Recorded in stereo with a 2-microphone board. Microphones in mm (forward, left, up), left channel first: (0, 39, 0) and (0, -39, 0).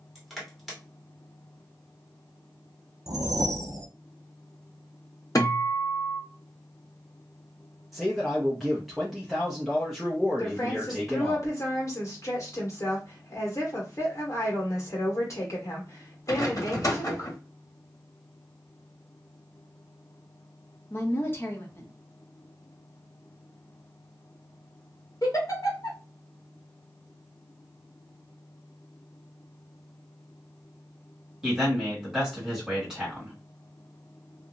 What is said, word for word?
Say that I will give twenty thousand dollars reward if we are Francis taken threw on. up his arms and stretched himself as if a fit of idleness had overtaken him. Then advanced to the... My military weapon. He then made the best of his way to town.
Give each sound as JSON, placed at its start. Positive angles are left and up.
{"t": 0.1, "sound": "crushing", "side_deg": 0, "distance_m": 1.0}
{"t": 3.1, "sound": "a whoosh", "side_deg": -50, "distance_m": 0.6}
{"t": 5.3, "sound": "a guitar", "side_deg": 45, "distance_m": 0.8}
{"t": 7.9, "sound": "a man speaking", "side_deg": 0, "distance_m": 0.6}
{"t": 10.4, "sound": "a woman speaking", "side_deg": 40, "distance_m": 1.2}
{"t": 16.3, "sound": "a rattle", "side_deg": 45, "distance_m": 0.9}
{"t": 20.9, "sound": "a woman speaking", "side_deg": 30, "distance_m": 0.7}
{"t": 25.2, "sound": "a giggle", "side_deg": 45, "distance_m": 1.0}
{"t": 31.4, "sound": "a man speaking", "side_deg": -5, "distance_m": 1.6}